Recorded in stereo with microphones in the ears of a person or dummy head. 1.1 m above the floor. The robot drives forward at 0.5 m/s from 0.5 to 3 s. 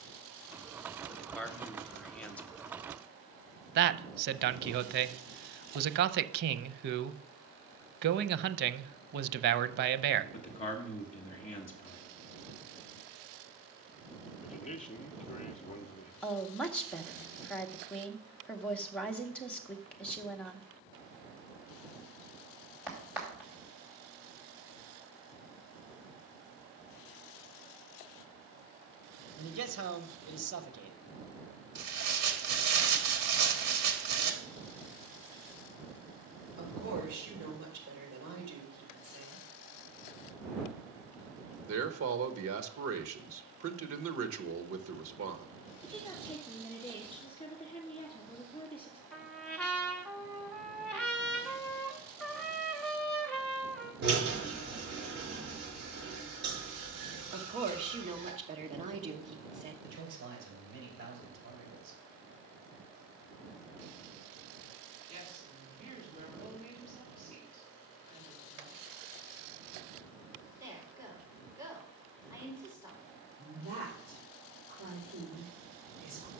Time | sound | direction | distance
1.1 | a man speaking | 5° left (ahead or behind) | 1.4 m
3.8 | a man speaking | 55° right (ahead or behind) | 0.6 m
10.3 | a man speaking | 40° left (ahead or behind) | 1.2 m
14.4 | a man speaking | 35° left (ahead or behind) | 0.6 m
16.2 | a woman speaking | 5° left (ahead or behind) | 0.8 m
22.9 | a crack | centre (ahead or behind) | 3 m
29.4 | a man speaking | 75° right (ahead or behind) | 1.1 m
31.8 | tearing paper | 75° right (ahead or behind) | 1.7 m
36.6 | a woman speaking | 60° right (ahead or behind) | 4 m
41.7 | a man speaking | 65° right (ahead or behind) | 1.1 m
45.8 | a woman speaking | 25° left (ahead or behind) | 1.8 m
49.1 | a trumpet | 5° left (ahead or behind) | 1.0 m
54.0 | a drill | 55° right (ahead or behind) | 6 m
57.3 | a woman speaking | 30° right (ahead or behind) | 1.0 m
59.8 | a man speaking | 60° right (ahead or behind) | 4.5 m
65.1 | a woman speaking | 40° right (ahead or behind) | 6 m
70.6 | a woman speaking | 15° right (ahead or behind) | 3.5 m
73.4 | a woman speaking | 40° right (ahead or behind) | 3.5 m